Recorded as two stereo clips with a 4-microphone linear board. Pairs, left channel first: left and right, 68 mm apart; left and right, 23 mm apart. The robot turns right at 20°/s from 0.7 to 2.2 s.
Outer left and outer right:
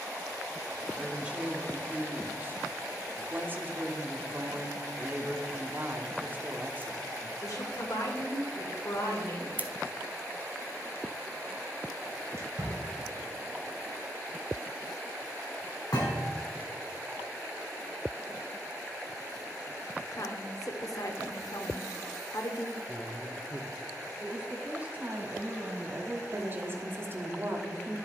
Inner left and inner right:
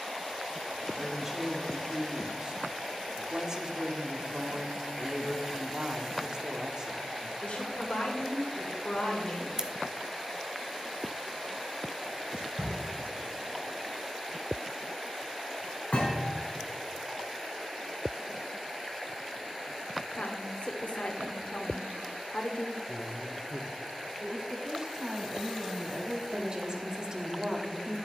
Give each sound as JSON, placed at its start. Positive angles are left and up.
{"t": 1.0, "sound": "a woman speaking", "side_deg": -10, "distance_m": 1.1}
{"t": 7.4, "sound": "a woman speaking", "side_deg": 55, "distance_m": 2.5}
{"t": 9.6, "sound": "scissors", "side_deg": -25, "distance_m": 0.8}
{"t": 12.4, "sound": "a splash", "side_deg": -45, "distance_m": 4.5}
{"t": 15.9, "sound": "a thud", "side_deg": 75, "distance_m": 3.5}
{"t": 20.2, "sound": "a woman speaking", "side_deg": 60, "distance_m": 1.3}
{"t": 22.9, "sound": "a man speaking", "side_deg": -5, "distance_m": 0.8}
{"t": 24.2, "sound": "a woman speaking", "side_deg": -25, "distance_m": 1.8}
{"t": 26.3, "sound": "a woman speaking", "side_deg": -35, "distance_m": 1.5}